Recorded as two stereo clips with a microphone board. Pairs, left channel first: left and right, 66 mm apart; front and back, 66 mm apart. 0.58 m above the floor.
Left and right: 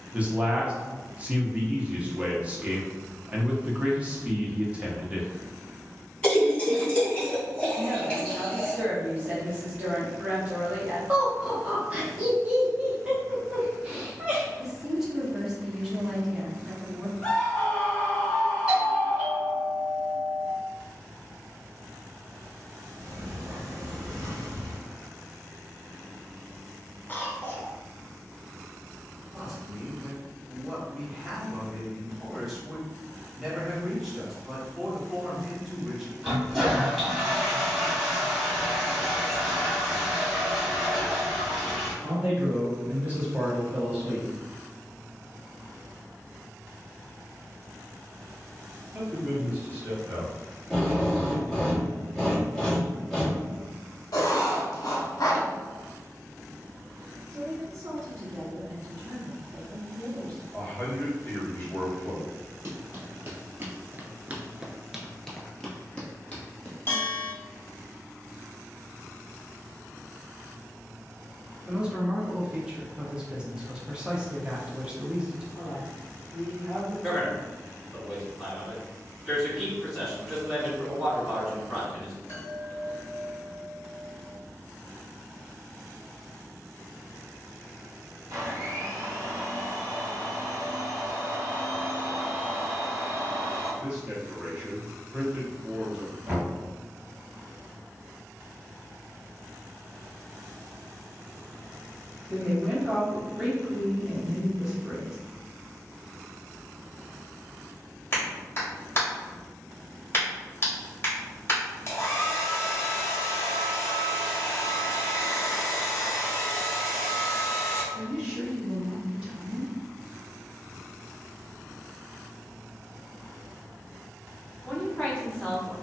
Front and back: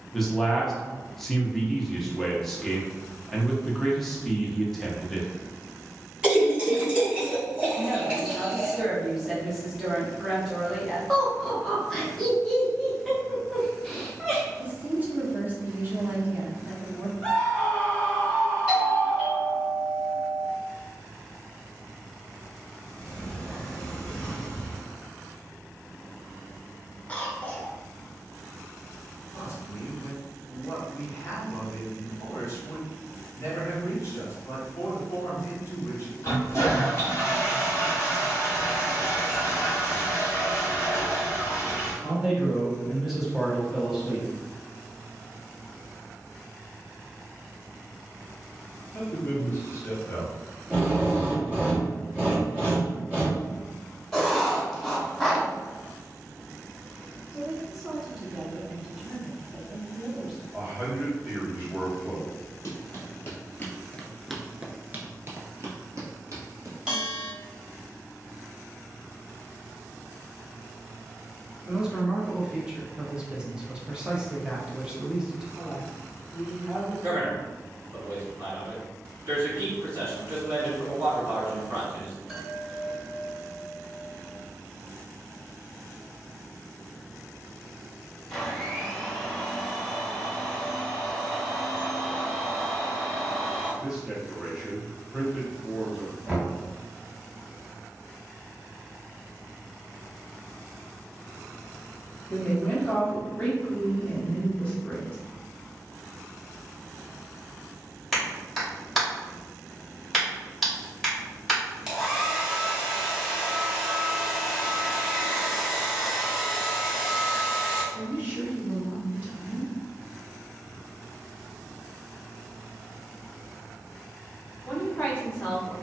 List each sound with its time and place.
0.1 s a man speaking: 80° right, 0.6 m
6.2 s a splash: 130° left, 1.3 m
7.8 s a woman speaking: 100° right, 0.9 m
11.1 s laughter: 75° right, 0.8 m
14.6 s a woman speaking: 165° right, 0.7 m
17.2 s a scream: 50° left, 0.6 m
18.7 s a doorbell: 135° right, 1.4 m
23.0 s a sliding door: 70° right, 0.9 m
27.1 s a cough: 55° left, 0.7 m
29.3 s a man speaking: 5° right, 1.1 m
36.2 s a toilet flushing: 5° right, 1.2 m
42.0 s a man speaking: 95° right, 1.0 m
48.9 s a man speaking: 35° right, 0.8 m
50.7 s a drill: 175° left, 1.3 m
54.1 s writing: 85° left, 0.9 m
57.3 s a woman speaking: 95° right, 1.8 m
60.5 s a man speaking: 140° left, 1.3 m
62.6 s running footsteps: 40° right, 1.1 m; by 66.8 s 160° left, 1.2 m
66.9 s a bell: 115° left, 1.1 m
71.7 s a man speaking: 135° right, 0.6 m
75.5 s a man speaking: 100° left, 1.3 m
77.0 s a man speaking: 175° right, 1.8 m
82.3 s a chime: 95° left, 1.4 m
88.3 s a blender: 80° right, 1.3 m
93.8 s a man speaking: 115° right, 0.6 m
96.3 s knocking: 120° right, 0.9 m
102.3 s a woman speaking: 25° right, 0.9 m
108.1 s a clap: 90° left, 1.1 m
111.9 s a hair dryer: 105° left, 0.6 m
117.9 s a woman speaking: 150° right, 1.3 m
124.6 s a woman speaking: 30° left, 1.1 m